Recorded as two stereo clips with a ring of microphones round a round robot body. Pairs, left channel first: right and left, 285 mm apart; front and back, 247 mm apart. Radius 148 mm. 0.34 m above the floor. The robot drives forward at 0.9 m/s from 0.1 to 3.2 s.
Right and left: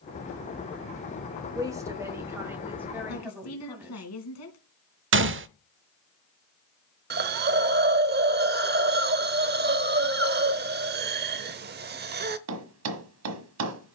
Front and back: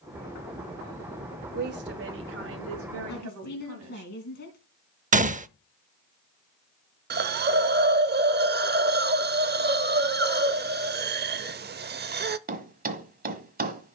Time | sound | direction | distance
1.5 | a woman speaking | 160° left | 1.4 m
3.1 | a woman speaking | 55° right | 3.5 m
5.1 | a gunshot | 125° left | 0.5 m
7.1 | a hiss | 140° left | 0.7 m
12.5 | a thud | 125° left | 1.3 m